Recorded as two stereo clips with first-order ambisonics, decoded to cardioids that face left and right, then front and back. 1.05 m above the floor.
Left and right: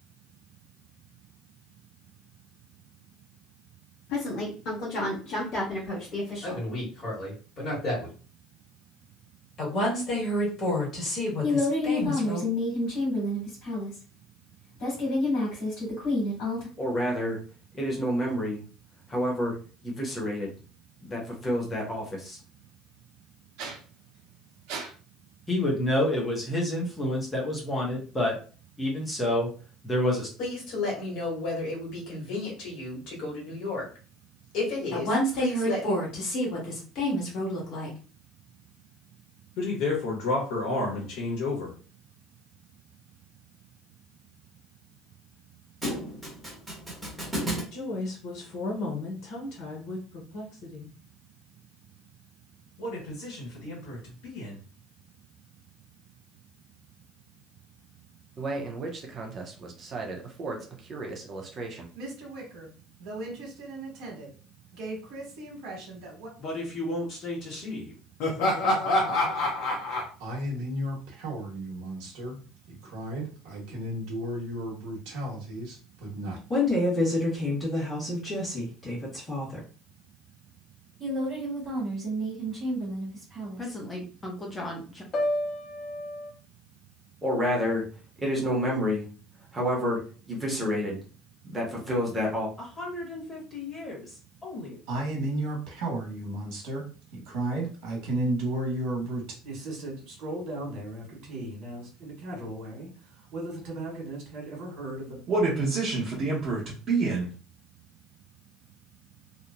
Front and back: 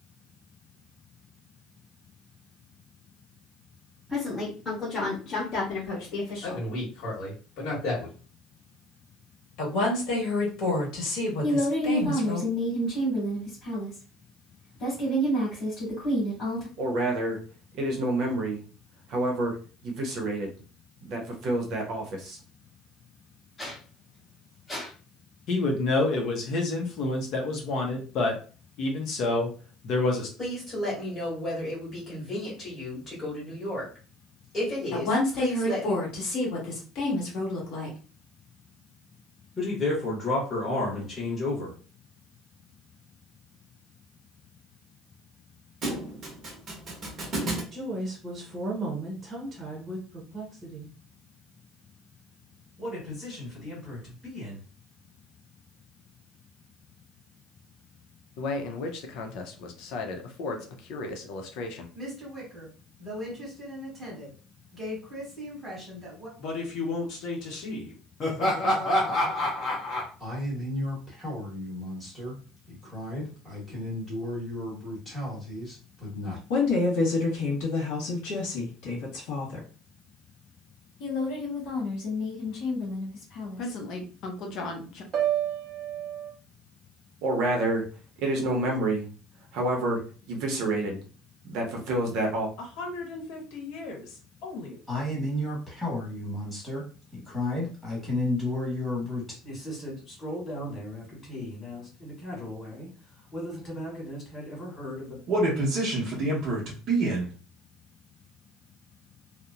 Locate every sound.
4.1 s a woman speaking: 95° left, 1.2 m; by 6.7 s 25° left, 1.7 m
6.4 s a man speaking: 30° left, 1.4 m
9.6 s a woman speaking: 30° left, 1.4 m
11.4 s a woman speaking: 60° left, 1.6 m
16.8 s a man speaking: 160° left, 0.8 m
23.6 s a whoosh: 80° right, 0.8 m
25.5 s a man speaking: 10° left, 0.7 m
30.4 s a woman speaking: 75° left, 1.5 m
34.9 s a woman speaking: 45° left, 1.3 m
39.6 s a man speaking: 80° left, 1.0 m
45.8 s a thud: 165° right, 0.7 m
47.7 s a woman speaking: 110° left, 0.8 m
52.8 s a man speaking: 85° left, 1.4 m
58.4 s a man speaking: 25° right, 0.6 m
62.0 s a woman speaking: 100° right, 1.2 m
66.4 s a man speaking: 35° left, 1.2 m
68.2 s laughter: 60° left, 0.7 m
70.2 s a man speaking: 90° right, 1.0 m
76.5 s a woman speaking: 15° left, 1.2 m
81.0 s a woman speaking: 20° right, 1.1 m
83.6 s a woman speaking: 15° left, 0.7 m
85.1 s a piano: 140° left, 0.5 m
87.2 s a man speaking: 170° right, 0.8 m
92.6 s a woman speaking: 15° left, 1.1 m
94.9 s a man speaking: 85° right, 1.3 m
99.4 s a man speaking: 70° right, 1.3 m
105.3 s a man speaking: 140° right, 0.8 m